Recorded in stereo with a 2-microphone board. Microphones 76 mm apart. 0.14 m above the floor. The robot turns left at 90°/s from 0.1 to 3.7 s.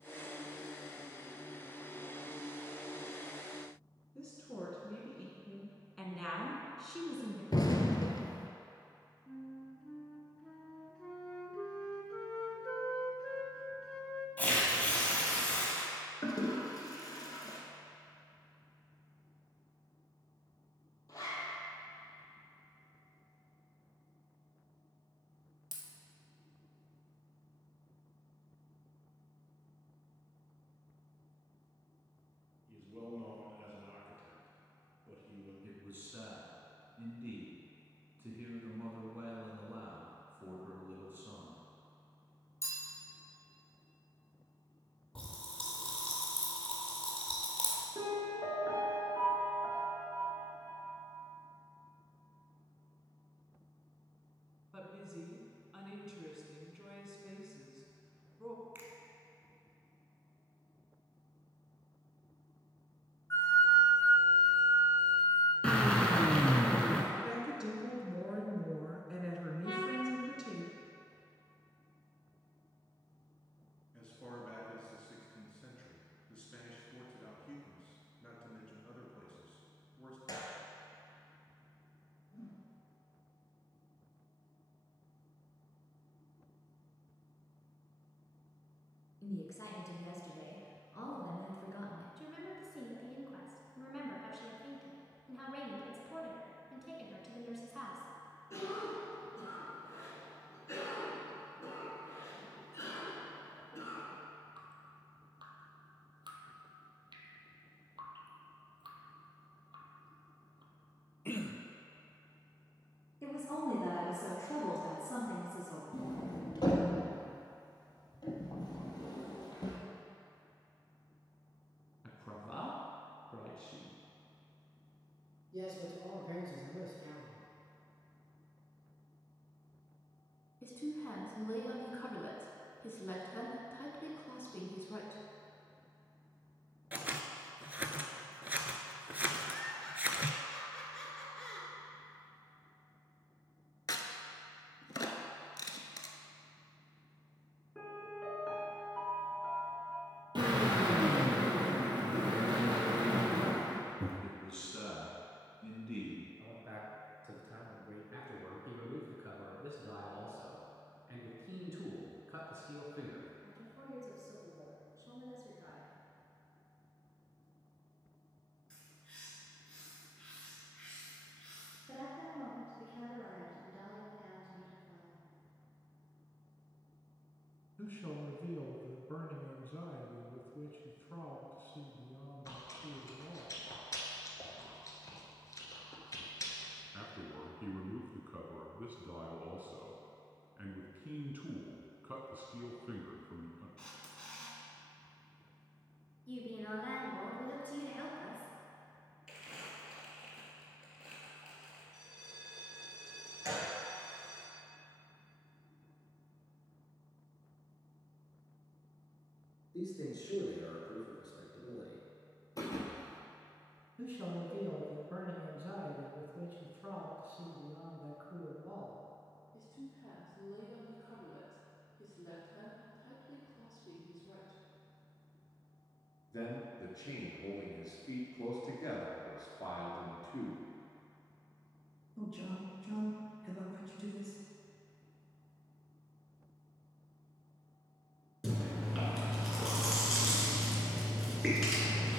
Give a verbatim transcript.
This torch may be eaten. And now she was in victory. Well known as an architect, but he was... It was sad, indeed, to hear the mother wailing aloud for her little son. But busy, uninteresting, joyous faces broke. In the excitement of yesterday, all of them had forgotten it. To remember the scene at the inquest, and remember how she had fainted, and how Raymond had supported her and taken her to the nurse's house. It was only that I was so troubled by something sizzled. Yes, but to all appearances, I was found. His two hands lay on the coverlet, his left hand tightly clasping his right. Finger. After four years of civil war, Shulman is retired. But at that moment, the cab arrived and Dahlia went down to meet her father. Who shall reveal the burning anxiety with which he throbbed to see beyond the clear wall? Afterward, he removed the cover of this dial also, and with keen tool, cut the steel finger from the punch. You being our landlord, we look to you to help us. These things surely are a proof of respectability. Who shall reveal the burning anxiety with which he throbbed to see beyond that cruel wall? His two hands lay on the coverlet, his left hand tightly clasping his right. Then the chain holding his feet close together was filed in two. Oh, John, John, have I brought you to this?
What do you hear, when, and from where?
4.2 s a woman speaking: 15° left (ahead or behind), 1.2 m
6.0 s a woman speaking: 5° left (ahead or behind), 1.5 m
7.5 s an explosion: 60° left (ahead or behind), 0.6 m
9.3 s a flute: 10° left (ahead or behind), 0.8 m
14.4 s tearing paper: 20° left (ahead or behind), 1.9 m
16.2 s a toilet flushing: 50° left (ahead or behind), 1.3 m
21.1 s a zipper: 45° left (ahead or behind), 1.6 m
25.7 s a dropped coin: 75° right (ahead or behind), 0.8 m
32.7 s a man speaking: 25° right (ahead or behind), 2.5 m
35.6 s a man speaking: 25° right (ahead or behind), 1.8 m
42.6 s a bell: 35° left (ahead or behind), 2.0 m
45.1 s a pop: 10° left (ahead or behind), 1.8 m
48.0 s a piano: 45° right (ahead or behind), 1.4 m
54.7 s a woman speaking: 5° right (ahead or behind), 1.4 m
58.8 s a finger snap: 25° right (ahead or behind), 1.0 m
63.3 s a flute: 35° left (ahead or behind), 1.5 m
65.6 s a drill: 15° left (ahead or behind), 0.8 m
67.1 s a woman speaking: 10° right (ahead or behind), 1.3 m
69.6 s a trumpet: 75° left (ahead or behind), 1.0 m
73.9 s a man speaking: 15° left (ahead or behind), 1.7 m
80.3 s a gunshot: 55° left (ahead or behind), 1.1 m
82.3 s a whoosh: 50° left (ahead or behind), 1.5 m
89.2 s a woman speaking: 40° left (ahead or behind), 1.4 m
92.2 s a woman speaking: centre (ahead or behind), 1.3 m
98.5 s a cough: 35° left (ahead or behind), 1.5 m
104.6 s dripping: 75° right (ahead or behind), 0.8 m
111.2 s throat clearing: 30° left (ahead or behind), 0.6 m
113.2 s a woman speaking: 35° left (ahead or behind), 1.7 m
115.9 s a sliding door: 65° left (ahead or behind), 1.3 m
122.0 s a man speaking: 15° left (ahead or behind), 1.1 m
125.5 s a man speaking: 55° right (ahead or behind), 2.5 m
130.6 s a woman speaking: 30° left (ahead or behind), 1.2 m
136.9 s scissors: 20° right (ahead or behind), 0.5 m
139.5 s laughter: 10° left (ahead or behind), 2 m
143.9 s a crack: 55° left (ahead or behind), 0.6 m
147.8 s a piano: 10° left (ahead or behind), 1.2 m
150.3 s a drill: 70° right (ahead or behind), 1.8 m
154.2 s a man speaking: 10° left (ahead or behind), 1.7 m
156.4 s a man speaking: 25° right (ahead or behind), 1.8 m
158.1 s a man speaking: 35° right (ahead or behind), 1.9 m
163.4 s a woman speaking: 40° right (ahead or behind), 1.9 m
168.7 s a bird: 10° left (ahead or behind), 1.8 m
171.9 s a woman speaking: 10° right (ahead or behind), 2.5 m
177.8 s a man speaking: 25° left (ahead or behind), 1.1 m
182.4 s chewing: 45° left (ahead or behind), 1.1 m
186.9 s a man speaking: 25° right (ahead or behind), 1.1 m
193.8 s a camera shutter: 15° left (ahead or behind), 1.4 m
196.3 s a woman speaking: 20° left (ahead or behind), 1.7 m
199.3 s crumpling: 10° right (ahead or behind), 1.9 m
201.9 s a bell: 10° right (ahead or behind), 1.6 m
203.4 s a gunshot: 40° right (ahead or behind), 1.8 m
209.7 s a man speaking: 55° left (ahead or behind), 2.0 m
212.6 s a thud: 45° left (ahead or behind), 1.3 m
214.0 s a man speaking: 20° right (ahead or behind), 1.5 m
219.5 s a woman speaking: 45° left (ahead or behind), 1.7 m
226.3 s a man speaking: 55° left (ahead or behind), 1.7 m
232.2 s a man speaking: centre (ahead or behind), 2.5 m
238.4 s chewing: 5° right (ahead or behind), 2 m